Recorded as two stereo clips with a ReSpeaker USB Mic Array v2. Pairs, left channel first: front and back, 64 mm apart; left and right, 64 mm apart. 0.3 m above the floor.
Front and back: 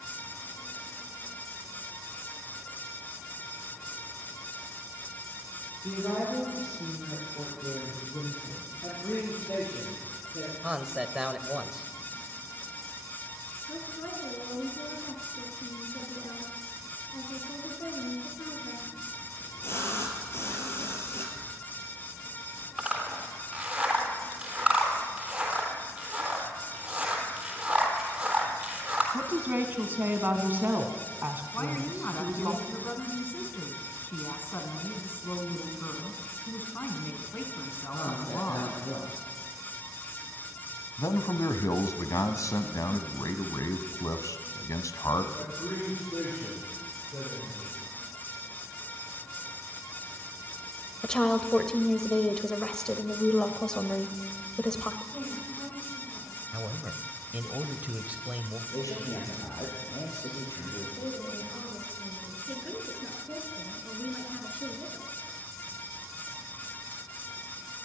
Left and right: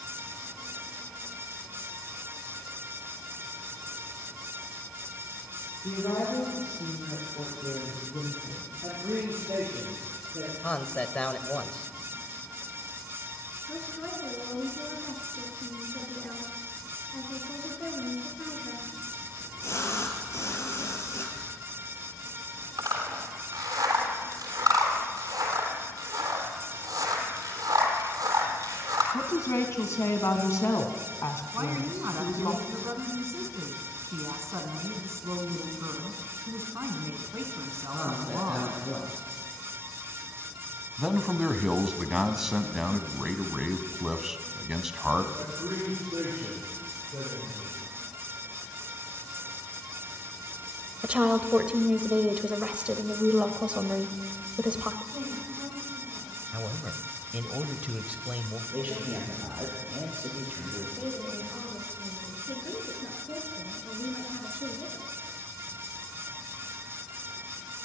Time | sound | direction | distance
5.8 | a woman speaking | 80° left | 6 m
8.8 | a man speaking | 55° right | 6 m
10.6 | a man speaking | 120° left | 1.1 m
13.7 | a woman speaking | 30° left | 4.5 m
19.4 | a splash | 50° left | 3 m
22.8 | a zipper | 105° right | 3.5 m
29.1 | a woman speaking | 120° left | 2.5 m
31.5 | a woman speaking | 55° right | 3 m
37.9 | a man speaking | straight ahead | 4 m
41.0 | a man speaking | 10° right | 1.7 m
45.4 | a man speaking | 50° right | 9 m
51.0 | a woman speaking | 60° right | 1.1 m
55.1 | a woman speaking | 65° right | 10 m
56.5 | a man speaking | 135° right | 1.1 m
58.7 | a man speaking | 30° right | 6 m
61.0 | a woman speaking | straight ahead | 8 m
62.5 | a woman speaking | 90° left | 3.5 m